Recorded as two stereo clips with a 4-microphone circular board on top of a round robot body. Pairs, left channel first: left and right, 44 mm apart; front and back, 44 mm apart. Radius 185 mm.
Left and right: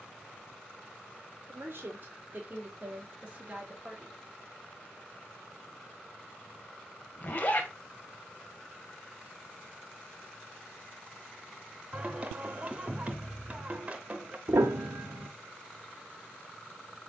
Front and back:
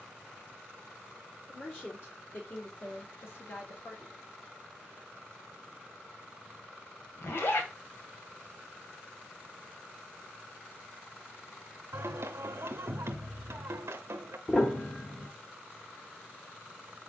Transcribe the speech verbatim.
The merchant, the king declared, was to guide the party.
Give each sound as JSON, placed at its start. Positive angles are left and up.
{"t": 1.5, "sound": "a woman speaking", "azimuth_deg": -50, "distance_m": 2.0}
{"t": 7.2, "sound": "a zipper", "azimuth_deg": 35, "distance_m": 1.5}
{"t": 11.9, "sound": "singing", "azimuth_deg": -150, "distance_m": 0.5}
{"t": 14.5, "sound": "a piano", "azimuth_deg": -70, "distance_m": 0.6}